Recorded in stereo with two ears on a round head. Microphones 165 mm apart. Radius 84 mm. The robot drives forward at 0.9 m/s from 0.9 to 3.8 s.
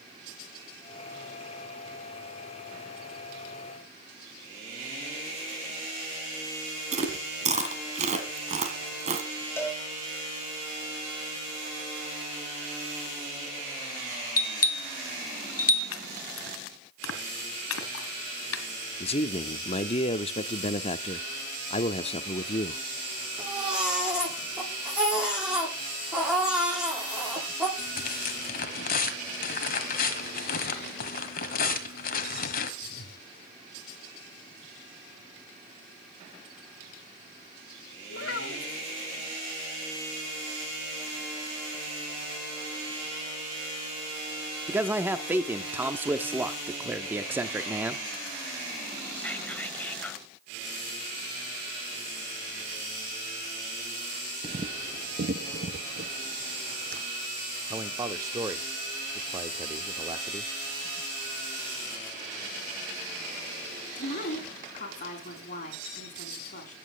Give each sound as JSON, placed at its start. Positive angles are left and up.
{"t": 6.9, "sound": "chewing", "side_deg": -40, "distance_m": 2.0}
{"t": 9.6, "sound": "a cowbell", "side_deg": 15, "distance_m": 2.5}
{"t": 14.4, "sound": "a bell", "side_deg": 45, "distance_m": 1.3}
{"t": 15.9, "sound": "chopping", "side_deg": 80, "distance_m": 2.0}
{"t": 19.0, "sound": "a man speaking", "side_deg": 35, "distance_m": 0.7}
{"t": 23.4, "sound": "a baby crying", "side_deg": -5, "distance_m": 9.0}
{"t": 27.8, "sound": "tearing paper", "side_deg": 50, "distance_m": 1.5}
{"t": 32.8, "sound": "a whoosh", "side_deg": 55, "distance_m": 4.0}
{"t": 38.1, "sound": "a child speaking", "side_deg": 60, "distance_m": 1.8}
{"t": 44.7, "sound": "a man speaking", "side_deg": -10, "distance_m": 0.8}
{"t": 49.1, "sound": "whispering", "side_deg": 10, "distance_m": 2.5}
{"t": 54.4, "sound": "footsteps", "side_deg": -25, "distance_m": 0.5}
{"t": 57.7, "sound": "a man speaking", "side_deg": -20, "distance_m": 0.9}
{"t": 64.0, "sound": "a woman speaking", "side_deg": 45, "distance_m": 5.0}